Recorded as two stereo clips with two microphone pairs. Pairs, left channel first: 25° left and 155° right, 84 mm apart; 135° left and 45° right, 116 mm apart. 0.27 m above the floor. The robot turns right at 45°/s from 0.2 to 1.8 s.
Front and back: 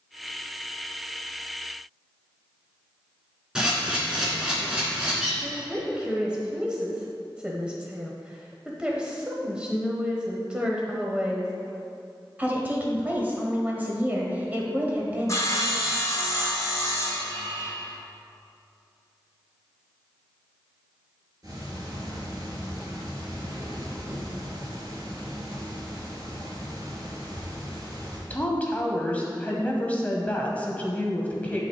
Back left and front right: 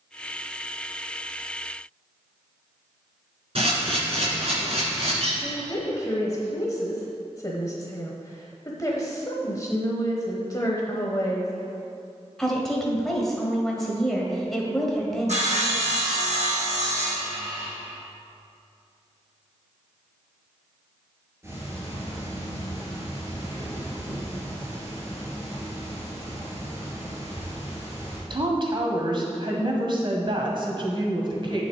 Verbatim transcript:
"They are very curious places," said Missus Hale, "but there is so much noise and dirt always." Had it taken place only once a year, it would have been wonderful. Tom Towers had never said that such a view of the Cape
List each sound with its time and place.
3.5 s a camera shutter: 75° right, 3 m
5.4 s a woman speaking: 140° left, 1.0 m
12.4 s a woman speaking: 140° right, 1.5 m
15.3 s sawing: 30° right, 2.5 m
21.4 s ticking: 110° right, 3 m
28.3 s a woman speaking: 40° right, 1.7 m